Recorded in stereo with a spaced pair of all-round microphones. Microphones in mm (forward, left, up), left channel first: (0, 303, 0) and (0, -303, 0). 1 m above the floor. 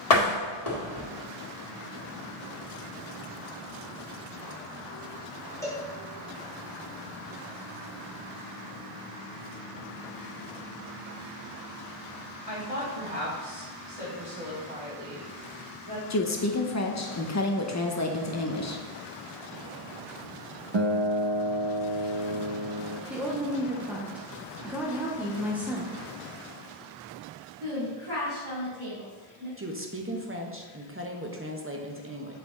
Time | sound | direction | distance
0.1 | a door slam | 70° left (ahead or behind) | 1.6 m
5.6 | a cowbell | 5° left (ahead or behind) | 1.0 m
12.5 | a woman speaking | 60° right (ahead or behind) | 2.5 m
16.1 | a woman speaking | 30° left (ahead or behind) | 0.6 m
20.7 | a guitar | 50° right (ahead or behind) | 0.7 m
23.1 | a woman speaking | centre (ahead or behind) | 0.7 m
27.6 | a woman speaking | 70° right (ahead or behind) | 3 m
29.6 | a woman speaking | 20° right (ahead or behind) | 0.7 m